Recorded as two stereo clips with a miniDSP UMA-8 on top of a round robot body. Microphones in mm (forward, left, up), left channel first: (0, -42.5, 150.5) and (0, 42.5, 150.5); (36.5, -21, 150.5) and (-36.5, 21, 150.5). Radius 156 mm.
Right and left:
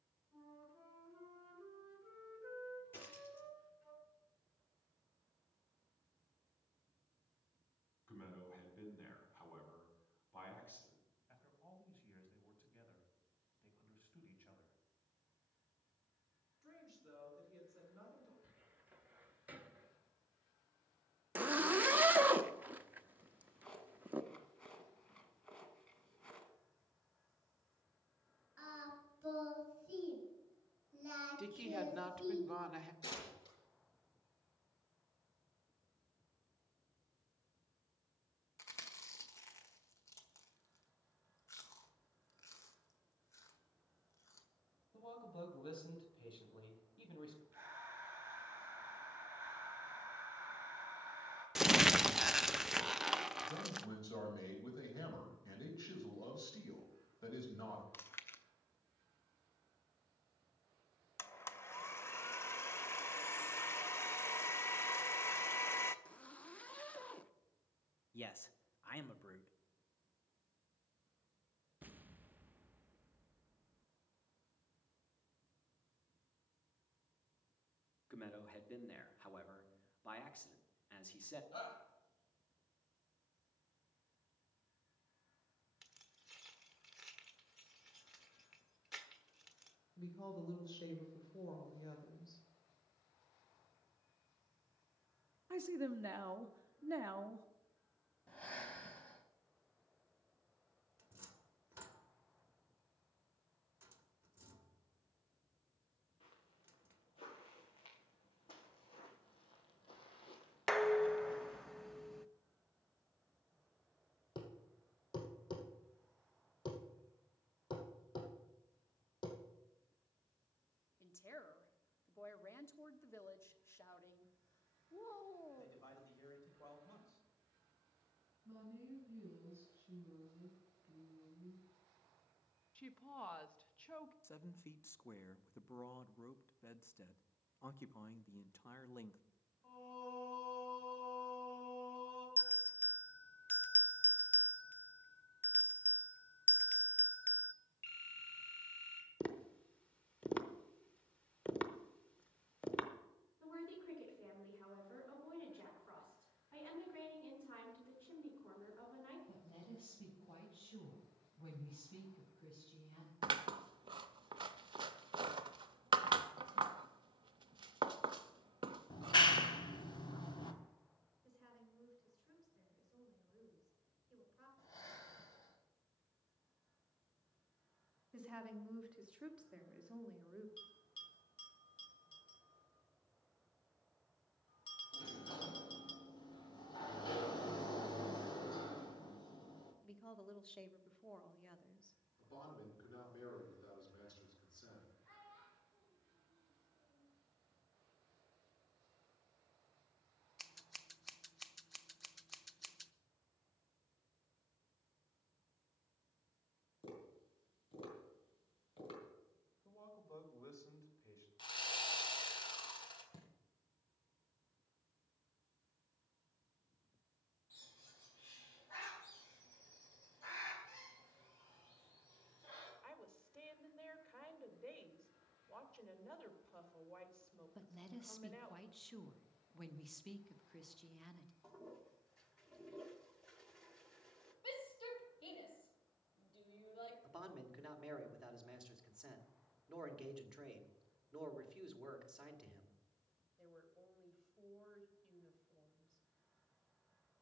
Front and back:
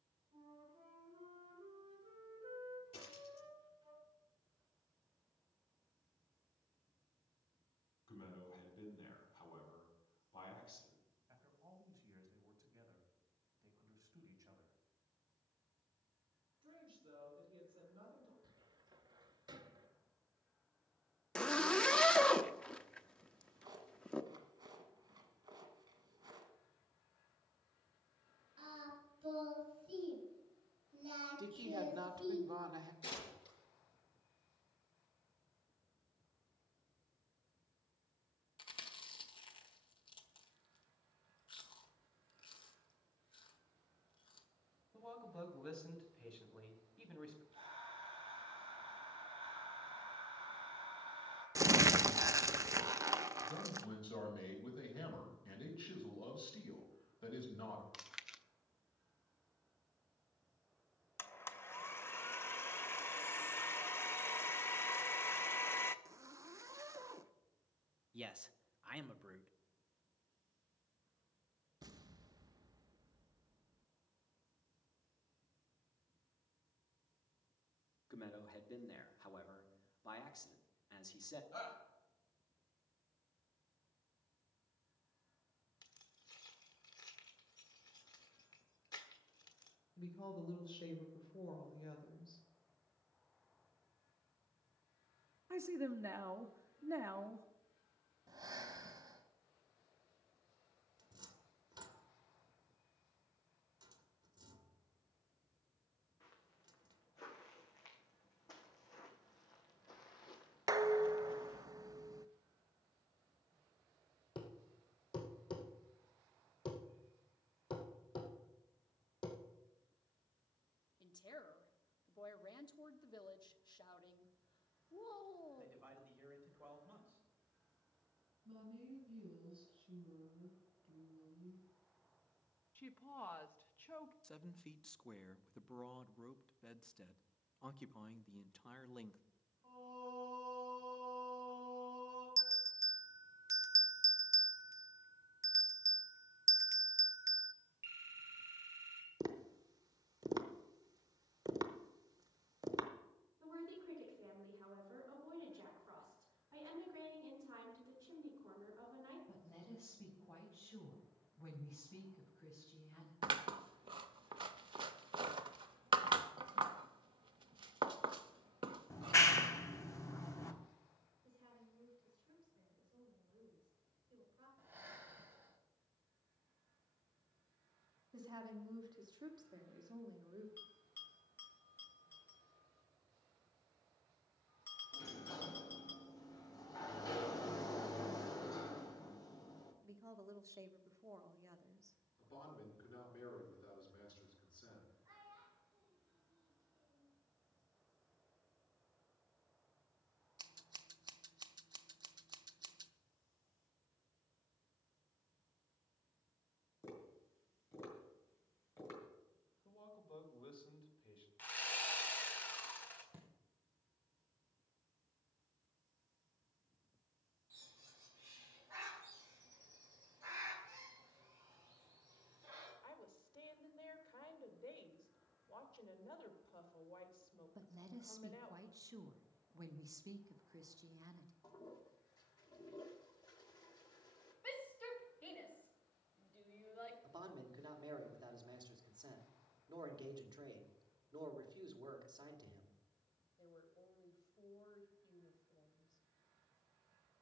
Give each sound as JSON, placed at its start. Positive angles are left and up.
{"t": 0.3, "sound": "a flute", "azimuth_deg": 175, "distance_m": 6.5}
{"t": 2.9, "sound": "a dropped coin", "azimuth_deg": -25, "distance_m": 4.0}
{"t": 8.1, "sound": "a man speaking", "azimuth_deg": -25, "distance_m": 4.5}
{"t": 11.3, "sound": "a man speaking", "azimuth_deg": -160, "distance_m": 3.0}
{"t": 16.6, "sound": "a woman speaking", "azimuth_deg": 175, "distance_m": 6.5}
{"t": 18.4, "sound": "a cupboard door", "azimuth_deg": 160, "distance_m": 1.2}
{"t": 21.4, "sound": "a zipper", "azimuth_deg": 40, "distance_m": 1.0}
{"t": 23.2, "sound": "a drawer", "azimuth_deg": -170, "distance_m": 1.4}
{"t": 28.6, "sound": "singing", "azimuth_deg": 165, "distance_m": 5.5}
{"t": 31.4, "sound": "a woman speaking", "azimuth_deg": 175, "distance_m": 1.9}
{"t": 33.0, "sound": "tearing paper", "azimuth_deg": -50, "distance_m": 6.0}
{"t": 38.6, "sound": "chewing", "azimuth_deg": -35, "distance_m": 1.4}
{"t": 44.9, "sound": "a man speaking", "azimuth_deg": -110, "distance_m": 3.5}
{"t": 47.5, "sound": "breathing", "azimuth_deg": 160, "distance_m": 5.5}
{"t": 51.5, "sound": "crumpling", "azimuth_deg": 175, "distance_m": 0.8}
{"t": 53.4, "sound": "a man speaking", "azimuth_deg": -50, "distance_m": 4.5}
{"t": 57.9, "sound": "chewing", "azimuth_deg": -130, "distance_m": 0.9}
{"t": 61.2, "sound": "a blender", "azimuth_deg": -60, "distance_m": 0.9}
{"t": 66.0, "sound": "a zipper", "azimuth_deg": -160, "distance_m": 0.7}
{"t": 68.1, "sound": "a man speaking", "azimuth_deg": -140, "distance_m": 0.9}
{"t": 71.8, "sound": "an explosion", "azimuth_deg": 155, "distance_m": 0.6}
{"t": 78.1, "sound": "a man speaking", "azimuth_deg": -20, "distance_m": 1.9}
{"t": 81.5, "sound": "a shout", "azimuth_deg": -70, "distance_m": 4.0}
{"t": 85.8, "sound": "keys jangling", "azimuth_deg": 5, "distance_m": 1.5}
{"t": 90.0, "sound": "a woman speaking", "azimuth_deg": -55, "distance_m": 2.0}
{"t": 95.5, "sound": "a woman speaking", "azimuth_deg": 125, "distance_m": 1.1}
{"t": 98.3, "sound": "breathing", "azimuth_deg": -165, "distance_m": 1.6}
{"t": 101.0, "sound": "a cupboard door", "azimuth_deg": 150, "distance_m": 1.8}
{"t": 106.2, "sound": "footsteps", "azimuth_deg": -80, "distance_m": 3.5}
{"t": 110.7, "sound": "dishes clattering", "azimuth_deg": -175, "distance_m": 0.7}
{"t": 114.3, "sound": "a thud", "azimuth_deg": -55, "distance_m": 2.5}
{"t": 121.0, "sound": "a woman speaking", "azimuth_deg": -35, "distance_m": 1.3}
{"t": 125.6, "sound": "a man speaking", "azimuth_deg": -140, "distance_m": 4.0}
{"t": 128.4, "sound": "a woman speaking", "azimuth_deg": 155, "distance_m": 4.0}
{"t": 132.8, "sound": "a woman speaking", "azimuth_deg": -40, "distance_m": 1.1}
{"t": 134.2, "sound": "a man speaking", "azimuth_deg": -105, "distance_m": 0.8}
{"t": 139.6, "sound": "singing", "azimuth_deg": -170, "distance_m": 5.0}
{"t": 142.4, "sound": "a bell", "azimuth_deg": -160, "distance_m": 0.6}
{"t": 147.8, "sound": "a phone ringing", "azimuth_deg": -150, "distance_m": 3.5}
{"t": 149.2, "sound": "tapping", "azimuth_deg": -165, "distance_m": 0.8}
{"t": 153.4, "sound": "a woman speaking", "azimuth_deg": -155, "distance_m": 7.5}
{"t": 159.3, "sound": "a woman speaking", "azimuth_deg": -85, "distance_m": 4.0}
{"t": 163.2, "sound": "scissors", "azimuth_deg": 125, "distance_m": 0.5}
{"t": 168.9, "sound": "a clap", "azimuth_deg": -80, "distance_m": 1.5}
{"t": 171.2, "sound": "a woman speaking", "azimuth_deg": 180, "distance_m": 8.0}
{"t": 174.6, "sound": "breathing", "azimuth_deg": -140, "distance_m": 2.0}
{"t": 178.1, "sound": "a woman speaking", "azimuth_deg": 165, "distance_m": 1.7}
{"t": 180.6, "sound": "a bell", "azimuth_deg": -95, "distance_m": 3.5}
{"t": 184.9, "sound": "a sliding door", "azimuth_deg": -70, "distance_m": 2.5}
{"t": 189.8, "sound": "a woman speaking", "azimuth_deg": -165, "distance_m": 1.4}
{"t": 192.2, "sound": "a man speaking", "azimuth_deg": -55, "distance_m": 7.0}
{"t": 195.1, "sound": "a child speaking", "azimuth_deg": -160, "distance_m": 3.0}
{"t": 200.4, "sound": "scissors", "azimuth_deg": 180, "distance_m": 0.8}
{"t": 206.8, "sound": "tapping", "azimuth_deg": -85, "distance_m": 3.5}
{"t": 209.7, "sound": "a man speaking", "azimuth_deg": -35, "distance_m": 2.5}
{"t": 211.4, "sound": "sawing", "azimuth_deg": -100, "distance_m": 2.0}
{"t": 213.1, "sound": "a thud", "azimuth_deg": -140, "distance_m": 1.8}
{"t": 217.5, "sound": "a bird", "azimuth_deg": -150, "distance_m": 5.5}
{"t": 222.8, "sound": "a woman speaking", "azimuth_deg": -10, "distance_m": 2.5}
{"t": 227.6, "sound": "a woman speaking", "azimuth_deg": -175, "distance_m": 1.3}
{"t": 231.4, "sound": "a toilet flushing", "azimuth_deg": -10, "distance_m": 1.7}
{"t": 234.4, "sound": "a shout", "azimuth_deg": -100, "distance_m": 3.0}
{"t": 237.0, "sound": "a man speaking", "azimuth_deg": 170, "distance_m": 2.5}
{"t": 243.4, "sound": "a woman speaking", "azimuth_deg": 0, "distance_m": 2.5}